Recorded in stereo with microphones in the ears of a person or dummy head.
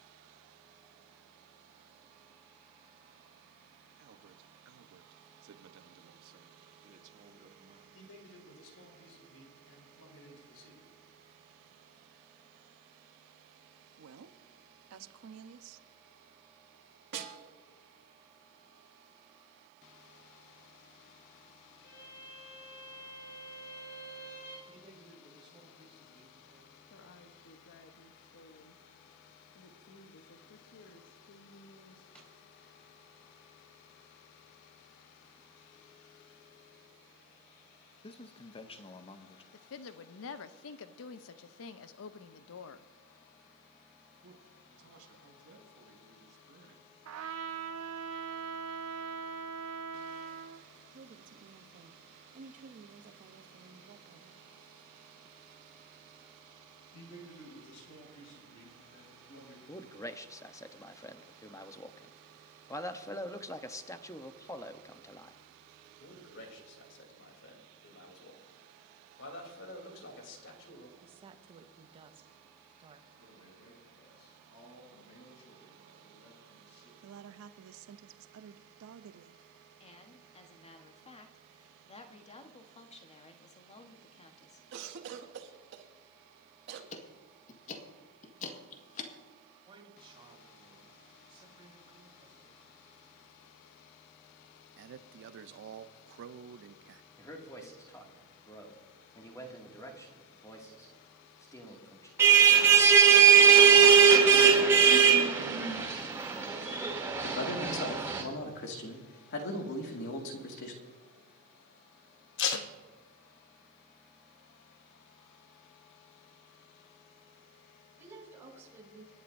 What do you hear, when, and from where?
4.0 s a man speaking: 55° right (ahead or behind), 1.1 m; by 7.8 s 30° right (ahead or behind), 2.0 m
7.9 s a man speaking: 80° left, 4.5 m
14.0 s a woman speaking: 80° right, 0.9 m
17.1 s a snare drum: 60° right (ahead or behind), 1.8 m
21.8 s a violin: 60° left (ahead or behind), 3.5 m
24.7 s a man speaking: 5° right (ahead or behind), 6.5 m
26.9 s a woman speaking: 65° left (ahead or behind), 1.0 m
32.1 s a pop: 5° left (ahead or behind), 5 m
38.0 s a man speaking: 30° left (ahead or behind), 0.8 m
39.5 s a woman speaking: 75° left (ahead or behind), 0.7 m
44.2 s a man speaking: 55° right (ahead or behind), 5.5 m
47.0 s a trumpet: 80° right, 1.2 m
50.9 s a woman speaking: 40° right (ahead or behind), 0.9 m
56.9 s a man speaking: 70° left (ahead or behind), 7 m
59.7 s a man speaking: 15° left (ahead or behind), 0.9 m
66.0 s a man speaking: 70° left (ahead or behind), 3.5 m
71.0 s a woman speaking: 35° right (ahead or behind), 1.2 m
73.2 s a man speaking: 90° left, 7.5 m
77.0 s a woman speaking: 85° right, 0.7 m
79.8 s a woman speaking: 35° left (ahead or behind), 1.3 m
84.7 s a cough: 65° right (ahead or behind), 2 m
86.9 s ticking: 40° left (ahead or behind), 1.5 m
89.7 s a man speaking: 25° right (ahead or behind), 3 m
94.8 s a man speaking: 65° right (ahead or behind), 0.6 m
97.2 s a man speaking: 20° left (ahead or behind), 2.5 m
102.2 s a car horn: 15° right (ahead or behind), 2.5 m
107.2 s a man speaking: 60° left (ahead or behind), 2 m
112.4 s tape being pulled: 65° left (ahead or behind), 1.0 m
118.0 s a woman speaking: 15° right (ahead or behind), 6 m